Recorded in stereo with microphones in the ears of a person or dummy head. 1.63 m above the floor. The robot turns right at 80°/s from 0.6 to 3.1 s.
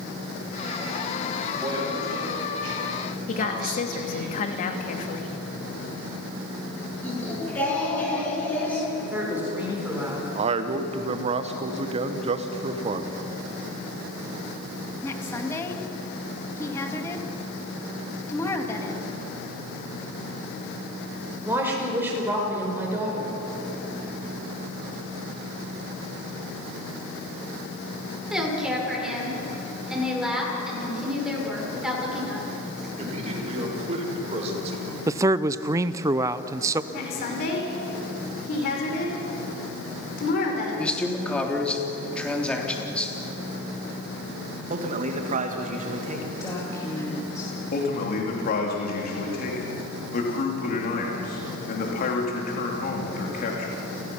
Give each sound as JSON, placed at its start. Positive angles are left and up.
{"t": 1.6, "sound": "a man speaking", "azimuth_deg": -165, "distance_m": 9.0}
{"t": 3.3, "sound": "a woman speaking", "side_deg": 35, "distance_m": 2.5}
{"t": 7.0, "sound": "singing", "side_deg": 15, "distance_m": 6.5}
{"t": 9.0, "sound": "a man speaking", "side_deg": -15, "distance_m": 7.0}
{"t": 10.3, "sound": "a man speaking", "side_deg": -35, "distance_m": 1.0}
{"t": 15.0, "sound": "a woman speaking", "side_deg": 20, "distance_m": 2.5}
{"t": 21.4, "sound": "a woman speaking", "side_deg": -10, "distance_m": 5.5}
{"t": 28.3, "sound": "a woman speaking", "side_deg": 0, "distance_m": 6.5}
{"t": 33.0, "sound": "a man speaking", "side_deg": -30, "distance_m": 5.5}
{"t": 35.1, "sound": "a man speaking", "side_deg": -15, "distance_m": 0.6}
{"t": 36.9, "sound": "a woman speaking", "side_deg": 45, "distance_m": 4.5}
{"t": 40.8, "sound": "a man speaking", "side_deg": 10, "distance_m": 3.5}
{"t": 44.7, "sound": "a man speaking", "side_deg": -50, "distance_m": 2.0}
{"t": 46.4, "sound": "a woman speaking", "side_deg": 25, "distance_m": 3.5}
{"t": 47.7, "sound": "a man speaking", "side_deg": 40, "distance_m": 3.5}